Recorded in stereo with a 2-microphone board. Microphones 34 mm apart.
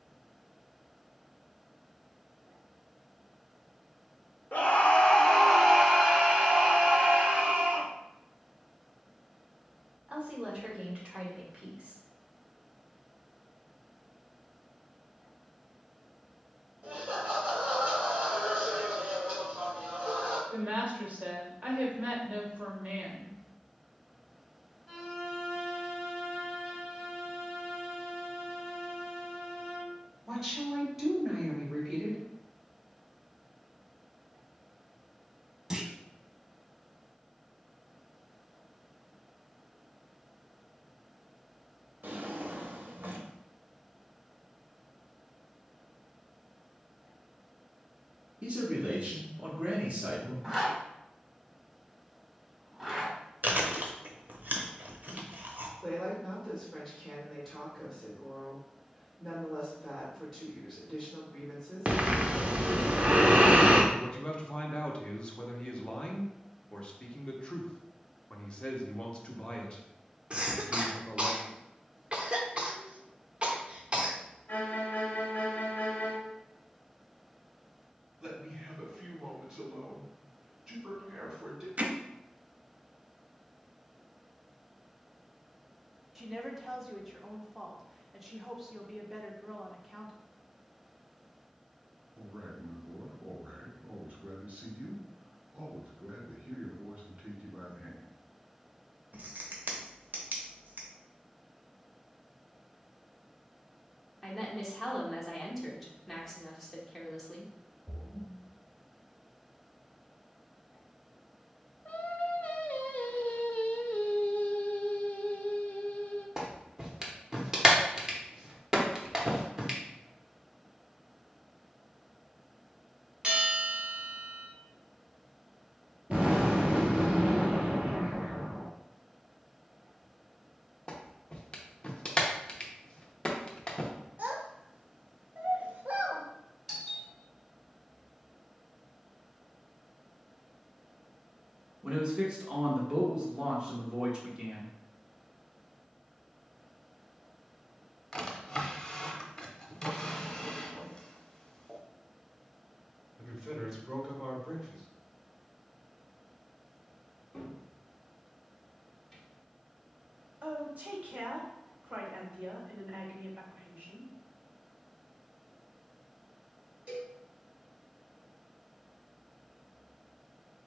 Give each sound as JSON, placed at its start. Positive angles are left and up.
{"t": 4.5, "sound": "a scream", "side_deg": 50, "distance_m": 1.0}
{"t": 10.1, "sound": "a woman speaking", "side_deg": -40, "distance_m": 1.7}
{"t": 16.8, "sound": "laughter", "side_deg": -50, "distance_m": 2.0}
{"t": 20.5, "sound": "a woman speaking", "side_deg": -55, "distance_m": 1.3}
{"t": 24.9, "sound": "a violin", "side_deg": 0, "distance_m": 1.4}
{"t": 30.3, "sound": "a woman speaking", "side_deg": -15, "distance_m": 1.9}
{"t": 35.7, "sound": "a clunk", "side_deg": -15, "distance_m": 0.5}
{"t": 42.0, "sound": "a drawer", "side_deg": -80, "distance_m": 0.7}
{"t": 48.4, "sound": "a man speaking", "side_deg": -40, "distance_m": 1.0}
{"t": 50.4, "sound": "a zipper", "side_deg": -10, "distance_m": 1.6}
{"t": 53.4, "sound": "chewing", "side_deg": -75, "distance_m": 0.8}
{"t": 55.8, "sound": "a woman speaking", "side_deg": -15, "distance_m": 1.7}
{"t": 61.9, "sound": "breathing", "side_deg": -45, "distance_m": 0.6}
{"t": 63.9, "sound": "a man speaking", "side_deg": 30, "distance_m": 0.8}
{"t": 70.3, "sound": "a cough", "side_deg": -35, "distance_m": 1.0}
{"t": 74.5, "sound": "a violin", "side_deg": 70, "distance_m": 1.4}
{"t": 78.2, "sound": "a man speaking", "side_deg": -20, "distance_m": 2.5}
{"t": 81.8, "sound": "hammering", "side_deg": -45, "distance_m": 0.5}
{"t": 86.2, "sound": "a woman speaking", "side_deg": -10, "distance_m": 0.8}
{"t": 92.2, "sound": "a man speaking", "side_deg": -50, "distance_m": 1.6}
{"t": 99.1, "sound": "a crack", "side_deg": -65, "distance_m": 1.0}
{"t": 104.2, "sound": "a woman speaking", "side_deg": 0, "distance_m": 1.1}
{"t": 107.9, "sound": "a splash", "side_deg": -20, "distance_m": 1.1}
{"t": 111.8, "sound": "singing", "side_deg": 55, "distance_m": 0.5}
{"t": 116.4, "sound": "a clap", "side_deg": -20, "distance_m": 0.9}
{"t": 123.2, "sound": "a bell", "side_deg": -40, "distance_m": 1.0}
{"t": 126.1, "sound": "an explosion", "side_deg": -45, "distance_m": 1.8}
{"t": 130.9, "sound": "a clap", "side_deg": 30, "distance_m": 0.7}
{"t": 134.2, "sound": "a child speaking", "side_deg": -60, "distance_m": 0.8}
{"t": 136.7, "sound": "a doorbell", "side_deg": 0, "distance_m": 1.8}
{"t": 141.8, "sound": "a man speaking", "side_deg": -25, "distance_m": 0.8}
{"t": 148.1, "sound": "a drawer", "side_deg": 20, "distance_m": 0.8}
{"t": 153.2, "sound": "a man speaking", "side_deg": -15, "distance_m": 1.7}
{"t": 157.3, "sound": "a cupboard door", "side_deg": 15, "distance_m": 1.5}
{"t": 160.4, "sound": "a woman speaking", "side_deg": -55, "distance_m": 1.4}
{"t": 166.9, "sound": "a cowbell", "side_deg": -45, "distance_m": 2.0}